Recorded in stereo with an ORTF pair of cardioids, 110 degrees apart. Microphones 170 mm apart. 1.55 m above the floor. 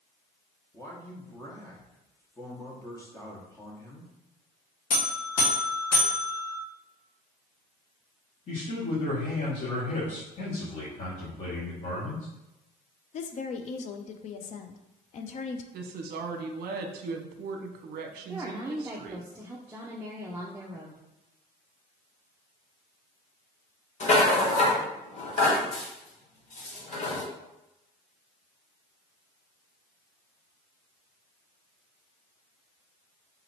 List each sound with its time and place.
0.7 s a man speaking: 20° left, 1.4 m
4.9 s a buzzer: 60° left, 1.7 m
8.5 s a man speaking: 40° left, 1.9 m
13.1 s a woman speaking: 45° left, 0.5 m
15.7 s a woman speaking: 65° right, 0.8 m
18.3 s a woman speaking: 15° right, 0.6 m
24.0 s a rattle: 40° left, 1.5 m